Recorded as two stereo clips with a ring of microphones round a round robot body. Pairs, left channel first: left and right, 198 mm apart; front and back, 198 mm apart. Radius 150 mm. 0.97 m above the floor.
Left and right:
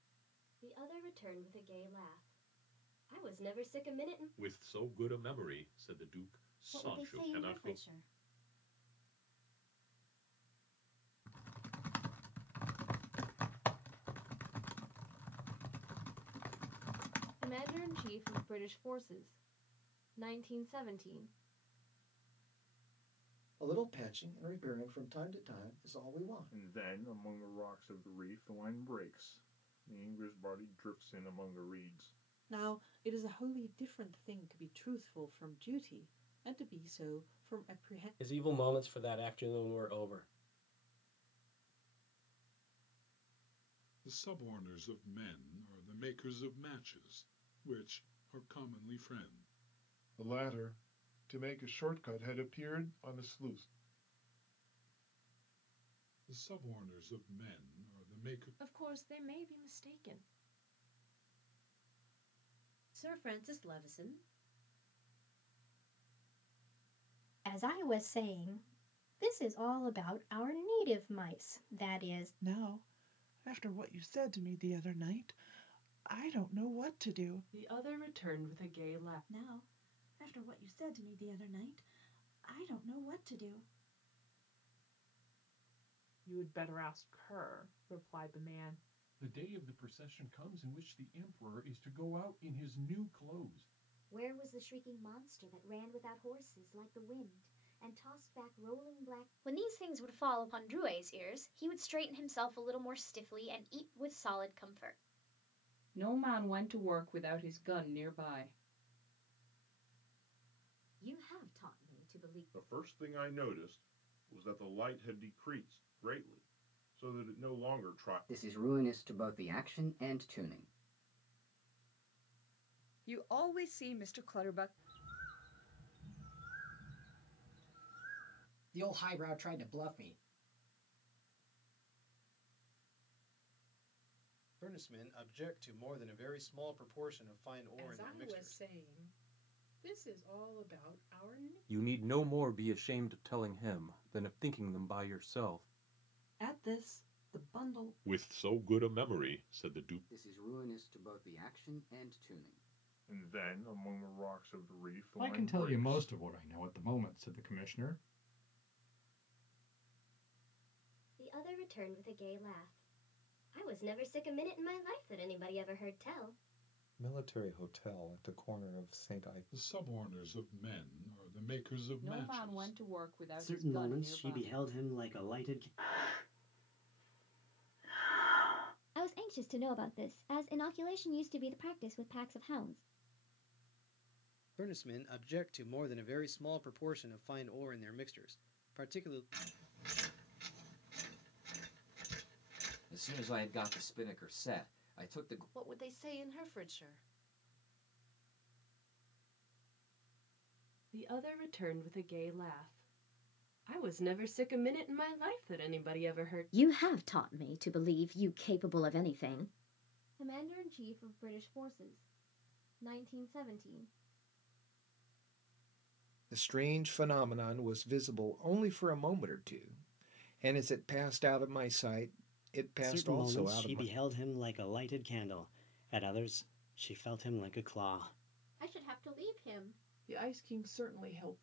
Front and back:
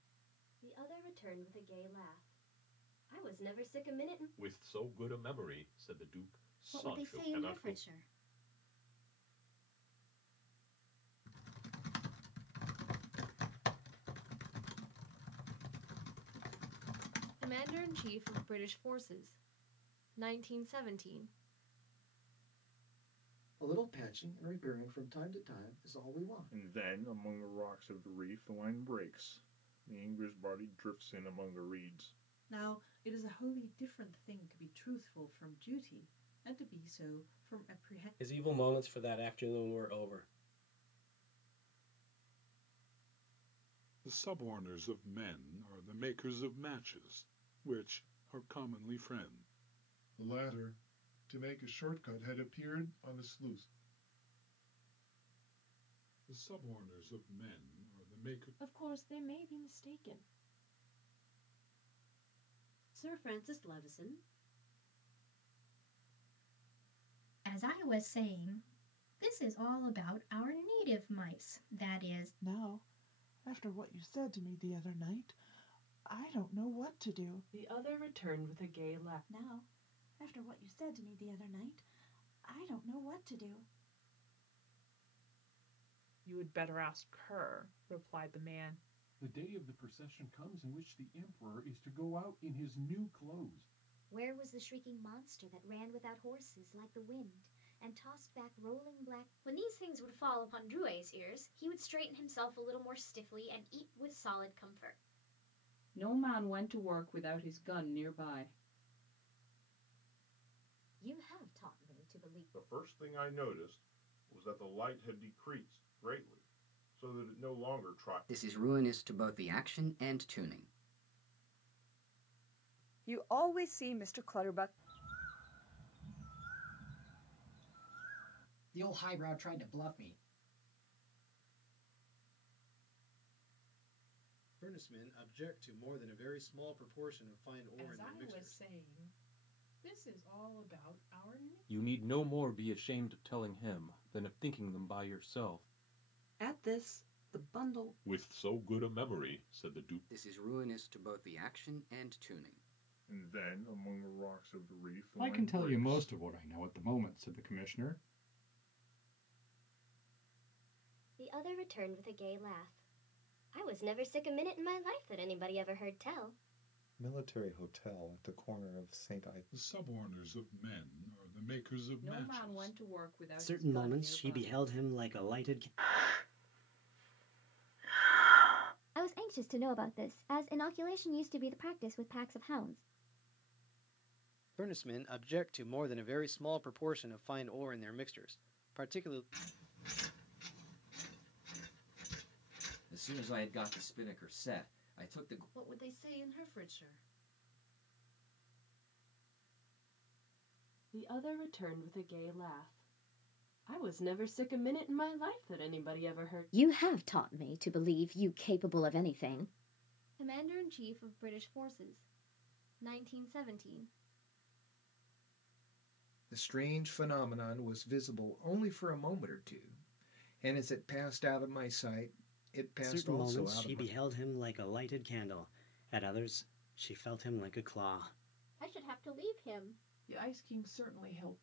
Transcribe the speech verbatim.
The other returned with a gay laugh. "I was never sick a minute in—" "With so good a memory," said the Duke. "What would they say in Herefordshire?" Commander-in-Chief of British Forces, nineteen seventeen. A little patching and repairing from time to time is all we want. And then, among the rocks of the reef, the line breaks. The English body drifts in among the reeds. Now, it is a wholly different thing to be truthful from duty, and to be so from apprehension. His evil moments for that afternoon were over. The suborners of men are the makers of matches, which are commonly friends. The latter, to make a shortcut, had appeared on a sluice. The suborners of men are the makers... Of course, they may be mistaken. Sir Francis Levison. As I was saying, this is all about our native mice, that is... Now, after what you said to me the other night, I don't know what to do. The other returned with a gay laugh. Now, after what you said to me the other night, I don't know what to do. You had better ask her, replied the man. The day of the procession comes in which the Emperor is to go out in his new clothes. Where was the shrieking monster that ran without horses like the wind, and tossed back rolling black... When these things would fall upon Drouet's ears, he would straighten himself a little more stiffly and eat with solid comfort. No man went to work without his gun nearby. You have taught me to believe... The first thing I noticed was that the light had decreased greatly, so that it no longer tried... This is ruinous to both the action and tuning. You always see Mister Clutterbuck. The old highbrow tried to bluff me. Furnacemen object to more than a very small proportion of fine ore in their mixtures. As I was saying, this is all about our... You need no more be ashamed of telling him than of thinking them by yourself. At this, the bundle... With so good a memory, said the Duke. This is ruinous to both the action and tuning. And then, among the rocks of the reef... I can tell breaks. you most of what I know at the moment, said the Commissioner. The other returned with a gay laugh. I was never sick a minute in my life that anybody ever heard tell. Military hotel at the corner of Saint I. The suborners of men are the makers of no matches. No man went to work without certain his gun moments nearby. She beheld him like a lighted... I was anxious to know about this, as inoculation used to be the practice with packs of hounds. Furnacemen object to more than a very small proportion of fine ore in their mixtures, particularly... As soon as I had got the spinnaker set, I took the... What would they say in Herefordshire? The other returned with a gay laugh. I was never sick a minute in my life that anybody ever heard... You have taught me to believe you capable of anything. Commander-in-Chief of British Forces, nineteen seventeen. The strange phenomenon was visible only for a moment or two, and as it passed out of my sight, it passed Certain also moments out she of my... beheld him like a lighted candle. At others, she felt him like a claw. I should have to leave him. The Ice King certainly helped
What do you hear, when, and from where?
0.6 s a woman speaking: 35° right, 1.9 m
4.4 s a man speaking: 95° right, 1.2 m
6.7 s a woman speaking: 155° right, 1.2 m
11.3 s typing on a keyboard: 10° left, 0.8 m
17.4 s a woman speaking: 175° right, 0.8 m
23.6 s a man speaking: 35° right, 1.9 m
26.5 s a man speaking: 155° left, 0.6 m
32.5 s a woman speaking: 30° right, 1.5 m
38.2 s a man speaking: 30° left, 1.0 m
44.0 s a man speaking: 100° left, 0.6 m
50.2 s a man speaking: 10° left, 1.3 m
56.3 s a man speaking: 75° right, 1.3 m
58.6 s a woman speaking: 60° right, 0.9 m
63.0 s a woman speaking: 50° right, 1.4 m
67.5 s a woman speaking: 10° left, 1.4 m
72.4 s a woman speaking: 65° right, 0.6 m
77.5 s a woman speaking: 120° right, 1.2 m
79.3 s a woman speaking: 90° right, 1.3 m
86.3 s a woman speaking: 160° left, 0.8 m
89.2 s a man speaking: 65° right, 1.5 m
94.1 s a woman speaking: 165° right, 0.9 m
99.5 s a woman speaking: straight ahead, 1.6 m
106.0 s a woman speaking: 50° right, 1.2 m
111.0 s a woman speaking: 90° right, 1.1 m
112.5 s a man speaking: 70° right, 1.5 m
118.3 s a man speaking: 170° right, 0.9 m
123.1 s a woman speaking: 80° left, 0.6 m
124.8 s a bird: 125° right, 1.4 m
128.7 s a man speaking: 50° right, 2 m
134.6 s a man speaking: straight ahead, 1.9 m
137.8 s a woman speaking: 50° right, 1.7 m
141.7 s a man speaking: 35° right, 0.6 m
146.4 s a woman speaking: 150° right, 1.4 m
148.1 s a man speaking: 50° right, 0.7 m
150.1 s a man speaking: 165° left, 0.6 m
153.1 s a man speaking: 10° left, 1.4 m
155.2 s a man speaking: 40° left, 1.0 m
161.2 s a woman speaking: 135° left, 1.0 m
167.0 s a man speaking: 40° left, 1.0 m
169.5 s a man speaking: 25° left, 1.0 m
172.0 s a woman speaking: 25° right, 1.1 m
173.4 s a man speaking: 170° left, 0.7 m
175.8 s breathing: 165° left, 0.7 m
178.9 s a woman speaking: 70° left, 0.5 m
184.6 s a man speaking: 85° left, 0.5 m
189.3 s a squeak: 50° right, 1.4 m
192.9 s a man speaking: 20° left, 1.2 m
195.6 s a woman speaking: straight ahead, 1.5 m
200.9 s a woman speaking: 65° right, 0.9 m
206.5 s a woman speaking: 50° left, 0.5 m
210.2 s a woman speaking: 165° right, 0.5 m
216.3 s a man speaking: 35° right, 0.7 m
222.8 s a man speaking: 35° left, 0.6 m
228.6 s a woman speaking: 70° right, 1.2 m
230.1 s a woman speaking: 45° right, 1.5 m